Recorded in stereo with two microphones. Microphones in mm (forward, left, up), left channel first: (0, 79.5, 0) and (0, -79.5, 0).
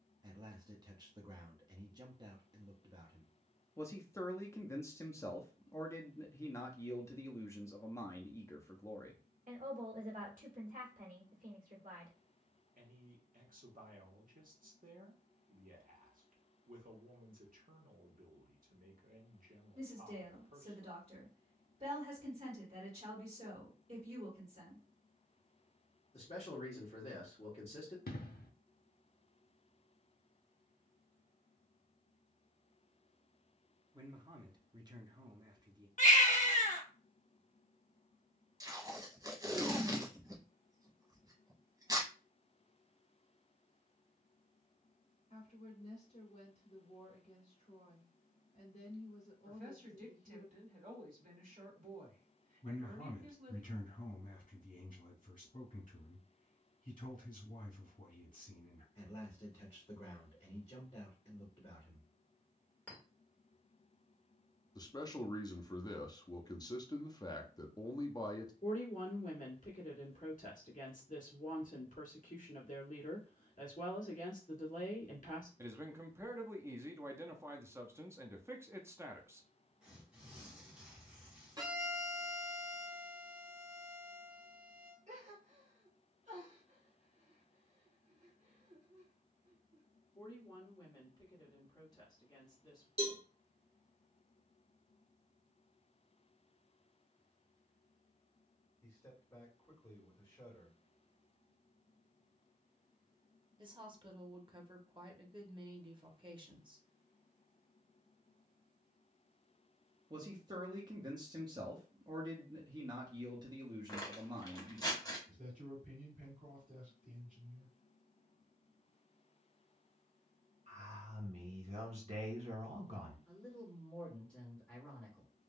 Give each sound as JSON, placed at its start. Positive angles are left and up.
{"t": 0.2, "sound": "a man speaking", "side_deg": -25, "distance_m": 0.6}
{"t": 3.8, "sound": "a man speaking", "side_deg": 15, "distance_m": 0.5}
{"t": 9.5, "sound": "a woman speaking", "side_deg": -60, "distance_m": 1.5}
{"t": 12.8, "sound": "a man speaking", "side_deg": -60, "distance_m": 1.1}
{"t": 19.8, "sound": "a woman speaking", "side_deg": -45, "distance_m": 1.7}
{"t": 26.1, "sound": "a man speaking", "side_deg": 40, "distance_m": 1.1}
{"t": 28.1, "sound": "an explosion", "side_deg": 65, "distance_m": 0.6}
{"t": 33.9, "sound": "a man speaking", "side_deg": -25, "distance_m": 0.7}
{"t": 36.0, "sound": "a baby crying", "side_deg": 50, "distance_m": 0.7}
{"t": 38.6, "sound": "tape being pulled", "side_deg": -25, "distance_m": 0.9}
{"t": 45.3, "sound": "a woman speaking", "side_deg": 45, "distance_m": 1.7}
{"t": 49.5, "sound": "a woman speaking", "side_deg": -55, "distance_m": 2.0}
{"t": 52.6, "sound": "a man speaking", "side_deg": 55, "distance_m": 1.8}
{"t": 59.0, "sound": "a man speaking", "side_deg": 20, "distance_m": 1.7}
{"t": 62.9, "sound": "a clink", "side_deg": 15, "distance_m": 1.7}
{"t": 64.8, "sound": "a man speaking", "side_deg": 25, "distance_m": 0.5}
{"t": 68.6, "sound": "a woman speaking", "side_deg": 55, "distance_m": 1.6}
{"t": 75.6, "sound": "a man speaking", "side_deg": -15, "distance_m": 0.5}
{"t": 79.8, "sound": "tearing paper", "side_deg": -5, "distance_m": 1.2}
{"t": 81.6, "sound": "a violin", "side_deg": -25, "distance_m": 0.7}
{"t": 85.1, "sound": "a gasp", "side_deg": -45, "distance_m": 1.1}
{"t": 90.2, "sound": "a woman speaking", "side_deg": 25, "distance_m": 1.1}
{"t": 93.0, "sound": "a cowbell", "side_deg": -40, "distance_m": 1.3}
{"t": 98.8, "sound": "a man speaking", "side_deg": 20, "distance_m": 1.9}
{"t": 103.6, "sound": "a woman speaking", "side_deg": -30, "distance_m": 0.9}
{"t": 110.1, "sound": "a man speaking", "side_deg": -25, "distance_m": 0.8}
{"t": 113.9, "sound": "tearing paper", "side_deg": 25, "distance_m": 0.9}
{"t": 115.3, "sound": "a man speaking", "side_deg": -55, "distance_m": 1.9}
{"t": 120.7, "sound": "a man speaking", "side_deg": -45, "distance_m": 1.2}
{"t": 123.3, "sound": "a man speaking", "side_deg": 5, "distance_m": 1.2}